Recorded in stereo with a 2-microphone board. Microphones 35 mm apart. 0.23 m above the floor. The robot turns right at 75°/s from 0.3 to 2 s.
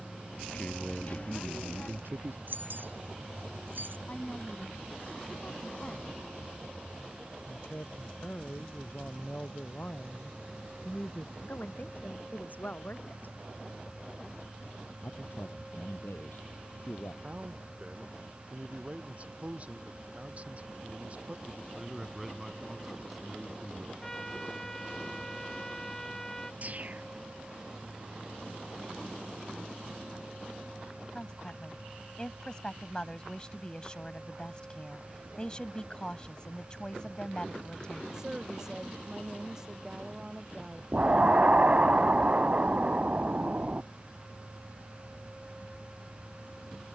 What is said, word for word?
They were defeated and even critiqued. Finally, who got the hat? The Captain Curry was on Melba Ryan. He needed it. Oh, and thankfully it was well worth it. After traveling for many days, he arrived. Found then, you may be right in supposing that the absence of manuscript of the writer had read my father of the story to me. Consequently, if prospective mothers wish to be assured of the best care, they should be cautious in the choice of their medical attendant. Sir, he said, my name is Sir Galeron of Guy.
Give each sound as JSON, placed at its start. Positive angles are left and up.
{"t": 0.5, "sound": "a man speaking", "azimuth_deg": 135}
{"t": 2.5, "sound": "keys jangling", "side_deg": -55}
{"t": 4.1, "sound": "a woman speaking", "side_deg": 35}
{"t": 7.5, "sound": "a man speaking", "side_deg": 45}
{"t": 11.5, "sound": "a woman speaking", "side_deg": 50}
{"t": 15.0, "sound": "a man speaking", "side_deg": 70}
{"t": 17.2, "sound": "a man speaking", "side_deg": -35}
{"t": 21.5, "sound": "a man speaking", "side_deg": -5}
{"t": 24.0, "sound": "a trumpet", "side_deg": 15}
{"t": 26.6, "sound": "a whoosh", "side_deg": -50}
{"t": 31.1, "sound": "a woman speaking", "side_deg": 25}
{"t": 38.1, "sound": "a woman speaking", "side_deg": -15}
{"t": 40.9, "sound": "an explosion", "side_deg": -45}